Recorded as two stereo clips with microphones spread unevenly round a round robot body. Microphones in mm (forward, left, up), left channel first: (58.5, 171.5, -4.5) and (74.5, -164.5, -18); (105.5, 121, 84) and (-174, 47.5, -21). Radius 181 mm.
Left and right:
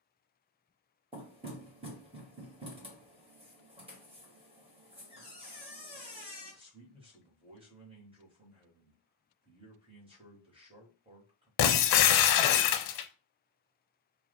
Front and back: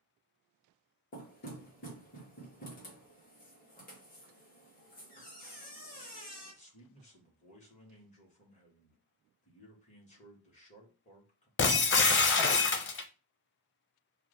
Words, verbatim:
Sweetness of the voice of an angel from heaven. The Europeans heard the sharp bark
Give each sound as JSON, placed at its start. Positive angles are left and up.
{"t": 1.1, "sound": "knocking", "azimuth_deg": -55, "distance_m": 1.0}
{"t": 6.5, "sound": "a man speaking", "azimuth_deg": -70, "distance_m": 0.9}
{"t": 11.6, "sound": "breaking glass", "azimuth_deg": 75, "distance_m": 0.6}